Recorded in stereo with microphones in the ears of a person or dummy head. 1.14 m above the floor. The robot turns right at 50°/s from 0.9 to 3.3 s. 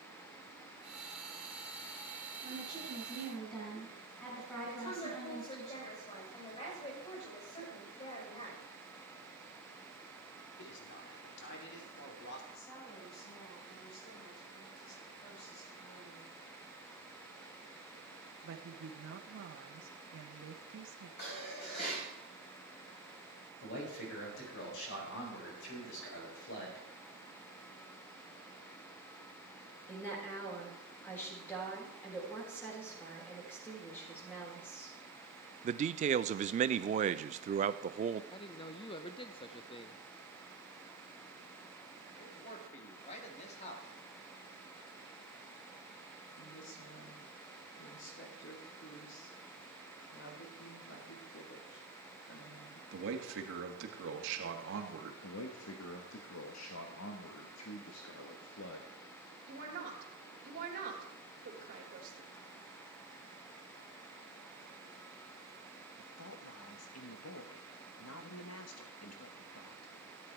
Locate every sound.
2.4 s a woman speaking: 35° right, 5.5 m; by 5.7 s 10° left, 5.5 m
4.7 s a woman speaking: 35° left (ahead or behind), 6 m
10.6 s a man speaking: 65° left (ahead or behind), 3 m
12.5 s a woman speaking: 70° left (ahead or behind), 8 m
18.4 s a woman speaking: 70° right (ahead or behind), 0.9 m
21.2 s dishes clattering: 50° left (ahead or behind), 5 m
23.6 s a man speaking: 70° left (ahead or behind), 4.5 m
29.9 s a woman speaking: 10° left (ahead or behind), 4.5 m
35.6 s a man speaking: 35° right (ahead or behind), 0.5 m
38.3 s a man speaking: 25° left (ahead or behind), 0.6 m
42.1 s a man speaking: 35° left (ahead or behind), 2 m
46.4 s a woman speaking: 65° left (ahead or behind), 2.5 m
52.9 s a man speaking: 65° right (ahead or behind), 1.9 m
55.2 s a man speaking: 85° left, 1.2 m
59.5 s a woman speaking: 50° right (ahead or behind), 3 m
66.0 s a woman speaking: 80° left, 1.2 m